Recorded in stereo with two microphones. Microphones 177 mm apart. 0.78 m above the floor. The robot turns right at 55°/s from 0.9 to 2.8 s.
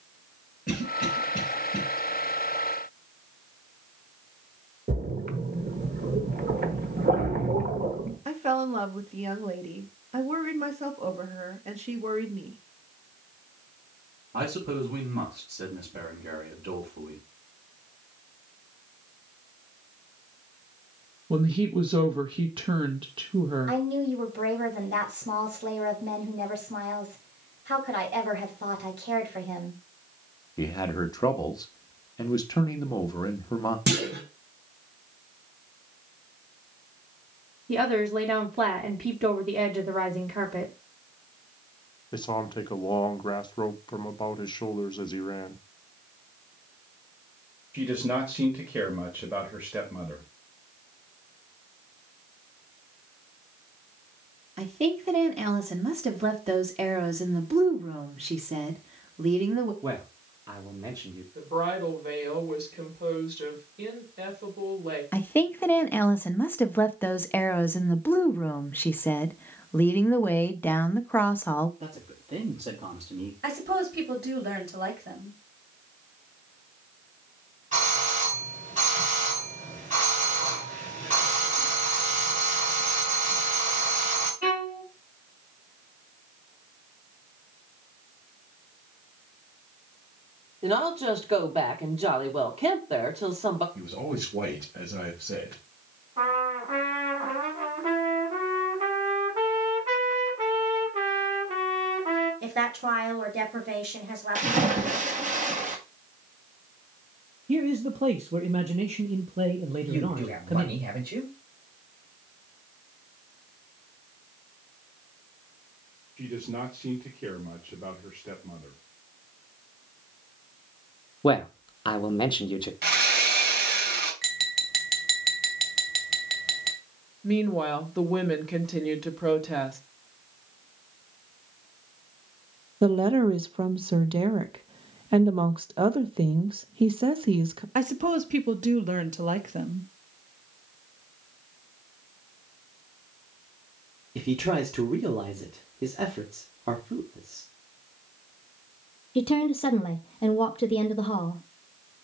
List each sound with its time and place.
0.7 s a cough: 50° left (ahead or behind), 4 m; by 1.8 s 5° left (ahead or behind), 4 m
4.9 s a splash: 65° right (ahead or behind), 1.1 m
8.2 s a woman speaking: 40° right (ahead or behind), 1.2 m
14.3 s a man speaking: 80° right, 4 m
21.3 s a woman speaking: 30° right (ahead or behind), 0.9 m
23.7 s a woman speaking: 80° right, 3.5 m
30.6 s a man speaking: 20° left (ahead or behind), 0.8 m
33.9 s a clunk: 75° right (ahead or behind), 2.0 m
37.7 s a woman speaking: 45° right (ahead or behind), 1.3 m
42.1 s a man speaking: 25° left (ahead or behind), 0.7 m
47.7 s a man speaking: 10° right (ahead or behind), 1.5 m
54.6 s a woman speaking: 40° right (ahead or behind), 1.5 m
59.8 s a man speaking: 20° right (ahead or behind), 1.2 m
61.4 s a woman speaking: 70° right (ahead or behind), 3.5 m
65.1 s a woman speaking: 10° left (ahead or behind), 0.6 m
71.8 s a man speaking: 40° right (ahead or behind), 1.6 m
73.4 s a woman speaking: 70° right (ahead or behind), 3.5 m
77.7 s a doorbell: 45° right (ahead or behind), 3 m
84.4 s a violin: 60° right (ahead or behind), 1.7 m
90.6 s a woman speaking: 40° right (ahead or behind), 2.0 m
93.8 s a man speaking: 80° right, 3 m
96.2 s a trumpet: 40° right (ahead or behind), 2.5 m
102.4 s a woman speaking: 70° right (ahead or behind), 3 m
104.3 s a splash: 45° right (ahead or behind), 1.5 m
107.5 s a man speaking: 40° right (ahead or behind), 0.8 m
109.9 s a man speaking: 60° right (ahead or behind), 4 m
116.2 s a man speaking: 55° right (ahead or behind), 2 m
121.2 s a man speaking: 30° left (ahead or behind), 0.7 m
122.8 s sawing: 75° right (ahead or behind), 3 m
124.2 s tapping: centre (ahead or behind), 1.2 m
127.2 s a woman speaking: centre (ahead or behind), 1.0 m
132.8 s a woman speaking: 30° right (ahead or behind), 0.5 m
137.8 s a woman speaking: 45° right (ahead or behind), 0.7 m
144.2 s a man speaking: 40° right (ahead or behind), 1.2 m
149.2 s a woman speaking: 35° left (ahead or behind), 0.5 m